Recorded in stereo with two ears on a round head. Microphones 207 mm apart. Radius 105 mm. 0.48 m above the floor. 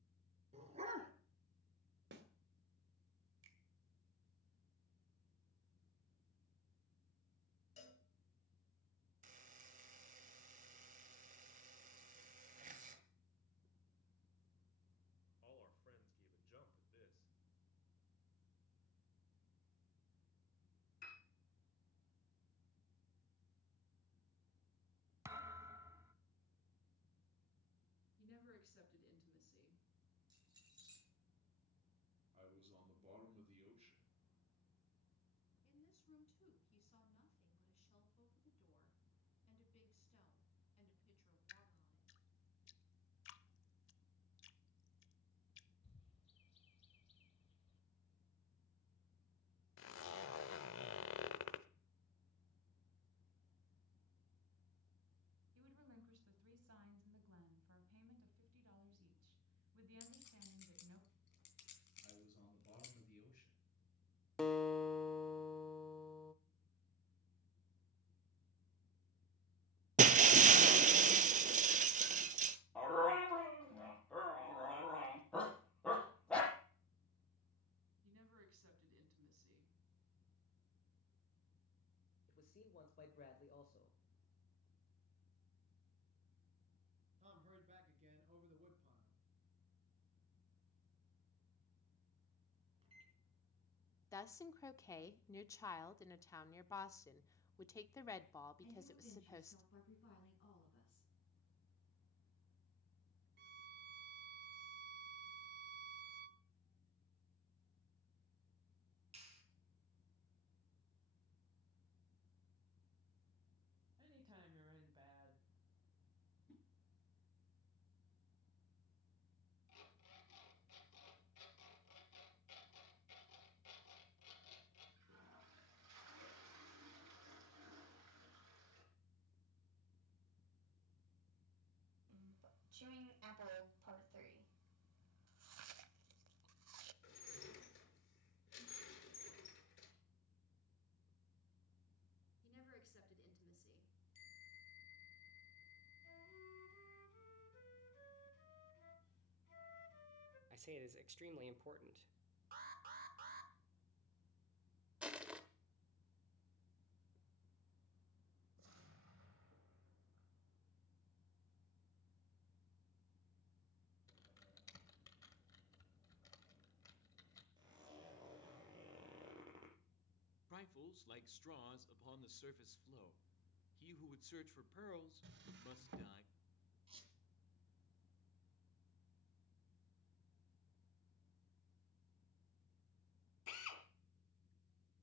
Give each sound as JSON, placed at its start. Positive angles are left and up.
{"t": 0.5, "sound": "a dog barking", "side_deg": -30, "distance_m": 1.8}
{"t": 2.1, "sound": "a snare drum", "side_deg": -50, "distance_m": 1.9}
{"t": 3.4, "sound": "a finger snap", "side_deg": -60, "distance_m": 2.0}
{"t": 7.8, "sound": "a cowbell", "side_deg": 30, "distance_m": 5.5}
{"t": 9.2, "sound": "a buzzer", "side_deg": -35, "distance_m": 1.8}
{"t": 15.4, "sound": "a man speaking", "side_deg": 45, "distance_m": 2.0}
{"t": 21.0, "sound": "a piano", "side_deg": 40, "distance_m": 8.5}
{"t": 25.2, "sound": "a thud", "side_deg": -15, "distance_m": 0.5}
{"t": 28.2, "sound": "a woman speaking", "side_deg": 50, "distance_m": 6.5}
{"t": 30.3, "sound": "keys jangling", "side_deg": -20, "distance_m": 6.0}
{"t": 32.3, "sound": "a man speaking", "side_deg": -25, "distance_m": 7.0}
{"t": 35.6, "sound": "a woman speaking", "side_deg": 30, "distance_m": 6.0}
{"t": 41.5, "sound": "dripping", "side_deg": 55, "distance_m": 0.7}
{"t": 45.8, "sound": "a bird", "side_deg": 25, "distance_m": 0.8}
{"t": 49.8, "sound": "a zipper", "side_deg": 60, "distance_m": 0.9}
{"t": 55.5, "sound": "a woman speaking", "side_deg": -65, "distance_m": 3.5}
{"t": 60.0, "sound": "a clink", "side_deg": 50, "distance_m": 3.5}
{"t": 62.0, "sound": "a man speaking", "side_deg": 45, "distance_m": 8.0}
{"t": 64.4, "sound": "a guitar", "side_deg": 5, "distance_m": 0.9}
{"t": 70.0, "sound": "breaking glass", "side_deg": -35, "distance_m": 0.7}
{"t": 72.8, "sound": "a dog barking", "side_deg": 5, "distance_m": 7.0}
{"t": 78.0, "sound": "a woman speaking", "side_deg": -70, "distance_m": 4.0}
{"t": 82.3, "sound": "a man speaking", "side_deg": 40, "distance_m": 1.9}
{"t": 87.2, "sound": "a man speaking", "side_deg": -30, "distance_m": 5.5}
{"t": 92.8, "sound": "a microwave", "side_deg": -25, "distance_m": 4.0}
{"t": 94.1, "sound": "a woman speaking", "side_deg": 15, "distance_m": 0.9}
{"t": 98.6, "sound": "a woman speaking", "side_deg": 55, "distance_m": 5.0}
{"t": 103.4, "sound": "a violin", "side_deg": -45, "distance_m": 0.5}
{"t": 109.1, "sound": "a clap", "side_deg": -30, "distance_m": 5.0}
{"t": 114.0, "sound": "a woman speaking", "side_deg": -20, "distance_m": 3.0}
{"t": 116.5, "sound": "a whoosh", "side_deg": 5, "distance_m": 6.5}
{"t": 119.7, "sound": "an alarm clock", "side_deg": 70, "distance_m": 4.0}
{"t": 125.0, "sound": "a toilet flushing", "side_deg": -85, "distance_m": 4.5}
{"t": 132.1, "sound": "chewing", "side_deg": -75, "distance_m": 0.6}
{"t": 137.0, "sound": "dishes clattering", "side_deg": 50, "distance_m": 5.0}
{"t": 142.4, "sound": "a woman speaking", "side_deg": 50, "distance_m": 4.5}
{"t": 144.2, "sound": "a bell", "side_deg": 55, "distance_m": 2.0}
{"t": 146.0, "sound": "a flute", "side_deg": 45, "distance_m": 3.0}
{"t": 150.5, "sound": "a man speaking", "side_deg": -30, "distance_m": 1.0}
{"t": 152.5, "sound": "an alarm", "side_deg": -40, "distance_m": 1.3}
{"t": 155.0, "sound": "crushing", "side_deg": -5, "distance_m": 1.3}
{"t": 158.6, "sound": "an explosion", "side_deg": -65, "distance_m": 5.0}
{"t": 164.1, "sound": "typing on a keyboard", "side_deg": 15, "distance_m": 1.4}
{"t": 167.6, "sound": "a zipper", "side_deg": -20, "distance_m": 4.5}
{"t": 170.5, "sound": "a man speaking", "side_deg": 50, "distance_m": 1.0}
{"t": 175.2, "sound": "a drawer", "side_deg": -50, "distance_m": 0.6}
{"t": 176.9, "sound": "a squeak", "side_deg": -25, "distance_m": 2.5}
{"t": 183.5, "sound": "a drill", "side_deg": 75, "distance_m": 3.0}